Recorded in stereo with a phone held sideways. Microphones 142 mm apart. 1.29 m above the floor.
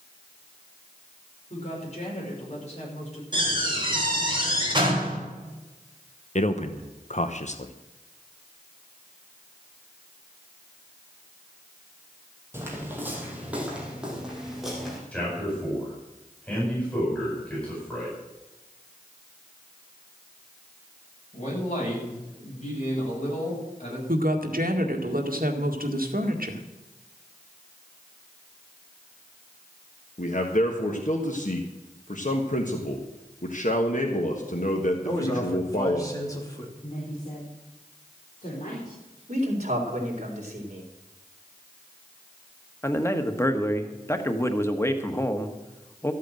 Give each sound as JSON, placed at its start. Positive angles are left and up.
{"t": 1.5, "sound": "a woman speaking", "side_deg": 50, "distance_m": 5.5}
{"t": 3.3, "sound": "a door slam", "side_deg": -30, "distance_m": 3.5}
{"t": 6.3, "sound": "a man speaking", "side_deg": 50, "distance_m": 0.9}
{"t": 12.5, "sound": "footsteps", "side_deg": -15, "distance_m": 3.0}
{"t": 15.1, "sound": "a man speaking", "side_deg": 10, "distance_m": 8.5}
{"t": 21.3, "sound": "a man speaking", "side_deg": 50, "distance_m": 7.5}
{"t": 24.1, "sound": "a woman speaking", "side_deg": -75, "distance_m": 2.0}
{"t": 30.2, "sound": "a man speaking", "side_deg": 60, "distance_m": 1.4}
{"t": 35.0, "sound": "a man speaking", "side_deg": 25, "distance_m": 3.0}
{"t": 36.8, "sound": "a woman speaking", "side_deg": 50, "distance_m": 4.5}
{"t": 39.3, "sound": "a man speaking", "side_deg": -50, "distance_m": 4.0}
{"t": 42.8, "sound": "a man speaking", "side_deg": 15, "distance_m": 1.4}